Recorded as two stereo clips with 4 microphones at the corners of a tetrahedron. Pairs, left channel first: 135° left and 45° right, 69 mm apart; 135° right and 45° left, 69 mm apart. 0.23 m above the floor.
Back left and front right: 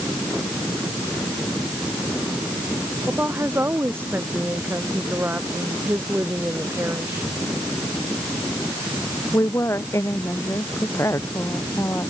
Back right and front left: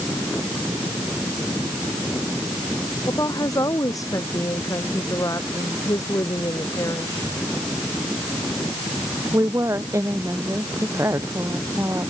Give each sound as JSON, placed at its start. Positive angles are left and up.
{"t": 3.1, "sound": "a woman speaking", "azimuth_deg": -100}
{"t": 9.3, "sound": "a woman speaking", "azimuth_deg": 90}